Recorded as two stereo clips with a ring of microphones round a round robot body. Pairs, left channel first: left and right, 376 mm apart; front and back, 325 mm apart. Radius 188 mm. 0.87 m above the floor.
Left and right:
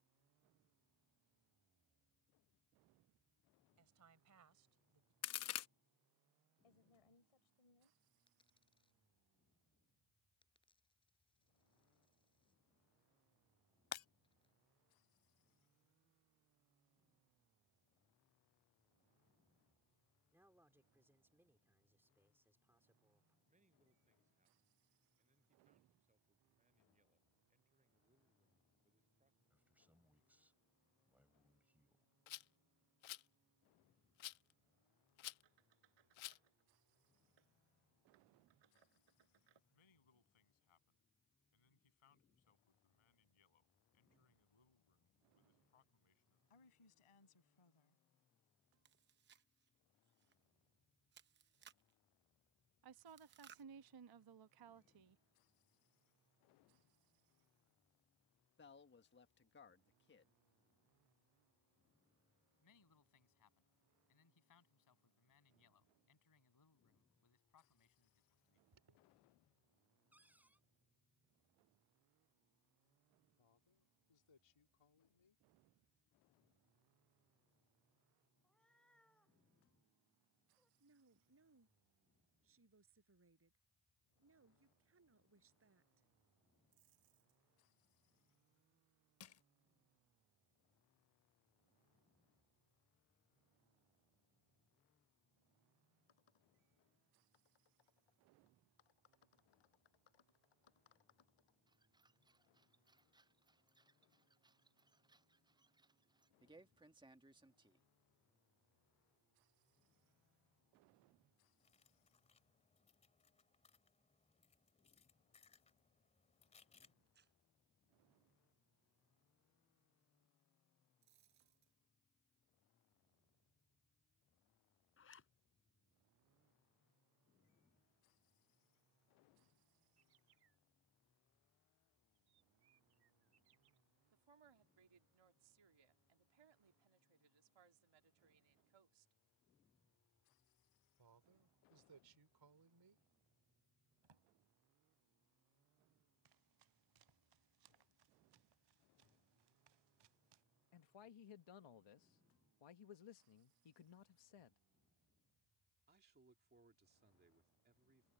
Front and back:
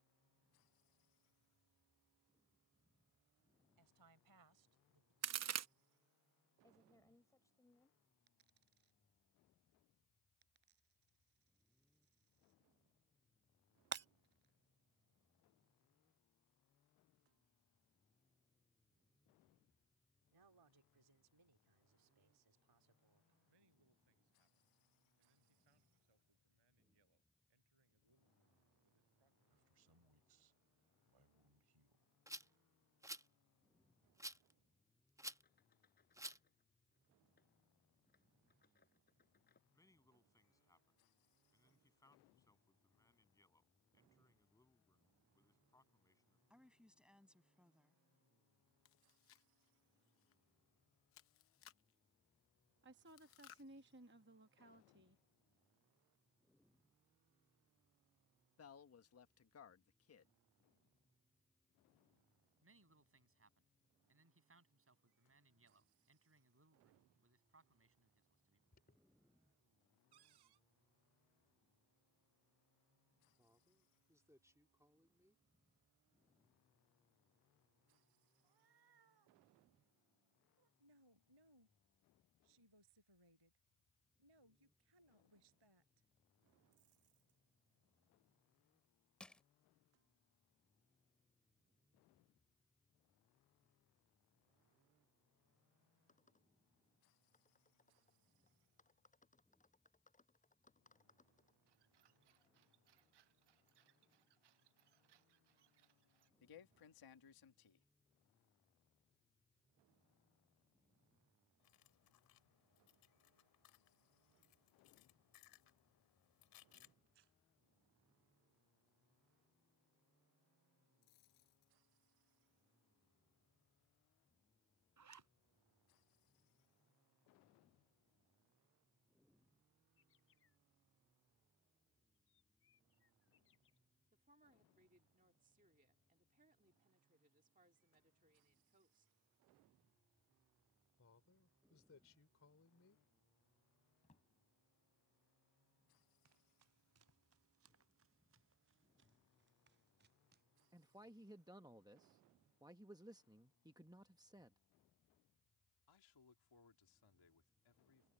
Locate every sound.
3.8 s a woman speaking: 140° right; by 5.1 s 135° right
5.2 s a crack: 140° left
6.6 s a woman speaking: 80° left
8.3 s a dropped coin: 165° left
13.9 s breaking glass: 140° left
20.3 s a man speaking: 175° right
23.5 s a man speaking: 160° right
29.5 s a man speaking: 175° right
32.3 s a rattle: 100° left
35.4 s a squeak: 70° right
39.7 s a man speaking: 80° left
46.5 s a woman speaking: 95° left
48.9 s chewing: 35° right
52.8 s a woman speaking: 120° right
58.6 s a man speaking: 35° left
62.6 s a man speaking: 130° left
68.7 s an alarm: 65° right
70.1 s a cupboard door: 175° right
73.4 s a man speaking: 100° left
78.4 s a cat meowing: straight behind
80.8 s a woman speaking: 145° right
86.7 s a dropped coin: 125° right
89.2 s crushing: 85° left
96.1 s typing on a keyboard: 65° left
101.7 s a squeak: 170° right
106.4 s a man speaking: 10° right
111.6 s cutlery clinking: 15° left
117.0 s tearing paper: 155° right
121.0 s a dropped coin: 40° right
125.0 s a zipper: 150° left
130.0 s a bird: 60° right
134.1 s a woman speaking: 110° right
141.0 s a man speaking: 60° right
144.0 s a drawer: 75° right
146.2 s running footsteps: 130° right; by 150.4 s 115° right
150.7 s a man speaking: 100° left
155.9 s a man speaking: 25° right